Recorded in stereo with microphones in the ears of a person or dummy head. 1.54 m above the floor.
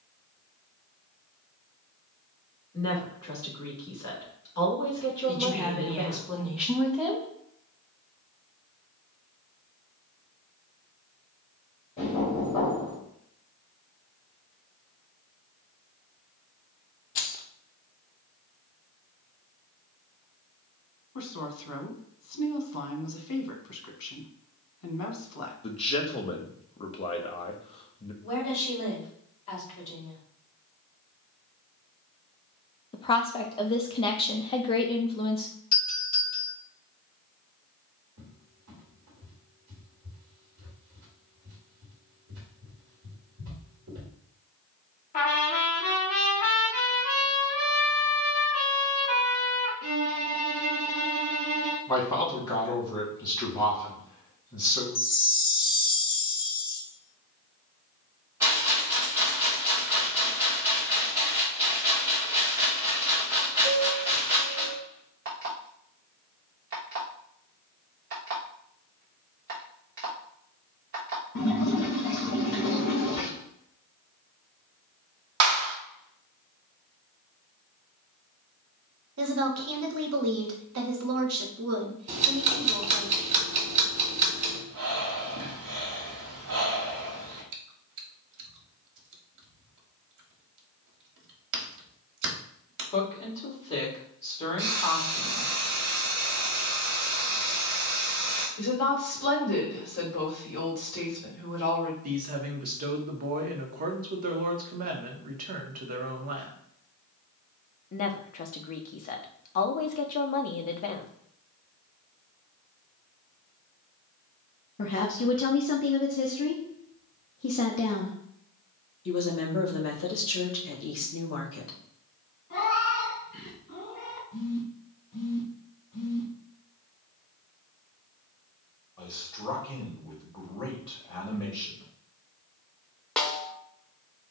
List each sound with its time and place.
2.7 s a woman speaking: 25° left (ahead or behind), 2.5 m
5.3 s a woman speaking: 5° right (ahead or behind), 0.6 m
12.0 s knocking: 30° left (ahead or behind), 2 m
17.1 s keys jangling: 50° left (ahead or behind), 0.6 m
21.1 s a woman speaking: 80° left, 1.2 m
25.6 s a man speaking: 30° left (ahead or behind), 0.8 m
28.2 s a woman speaking: 35° left (ahead or behind), 2 m
32.9 s a woman speaking: 25° left (ahead or behind), 0.7 m
35.7 s a doorbell: 45° left (ahead or behind), 1.9 m
38.2 s a cupboard door: 55° right (ahead or behind), 1.5 m
45.1 s a trumpet: 45° left (ahead or behind), 1.9 m
49.8 s a violin: 75° right (ahead or behind), 1.0 m
51.9 s a man speaking: 20° left (ahead or behind), 1.8 m
55.0 s a chime: 25° left (ahead or behind), 0.6 m
58.4 s a rattle: 15° right (ahead or behind), 0.9 m
63.6 s a piano: 55° right (ahead or behind), 1.7 m
65.2 s an alarm clock: 45° right (ahead or behind), 1.1 m
71.3 s a splash: 55° left (ahead or behind), 1.5 m
75.4 s a clap: 75° right (ahead or behind), 1.2 m
79.2 s a woman speaking: 75° right (ahead or behind), 1.1 m
82.1 s ticking: 35° right (ahead or behind), 1.4 m
84.7 s breathing: 75° right (ahead or behind), 1.0 m
87.5 s chewing: 65° right (ahead or behind), 1.2 m
92.9 s a woman speaking: 30° left (ahead or behind), 1.6 m
94.6 s frying: 50° right (ahead or behind), 0.6 m
98.6 s a woman speaking: 55° left (ahead or behind), 2 m
102.0 s a man speaking: 50° right (ahead or behind), 0.8 m
107.9 s a woman speaking: 40° left (ahead or behind), 0.6 m
114.8 s a woman speaking: 40° left (ahead or behind), 0.6 m
119.0 s a woman speaking: 60° left (ahead or behind), 1.4 m
122.5 s a cat meowing: 45° left (ahead or behind), 1.7 m
124.3 s a phone buzzing: 40° left (ahead or behind), 1.2 m
129.0 s a man speaking: 20° left (ahead or behind), 1.6 m
133.2 s a snare drum: 5° left (ahead or behind), 0.5 m